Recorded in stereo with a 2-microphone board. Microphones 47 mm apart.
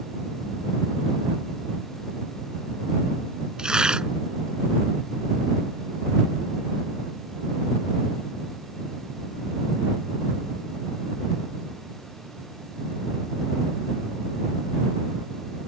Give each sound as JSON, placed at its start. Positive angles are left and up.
{"t": 3.6, "sound": "tearing paper", "side_deg": -20}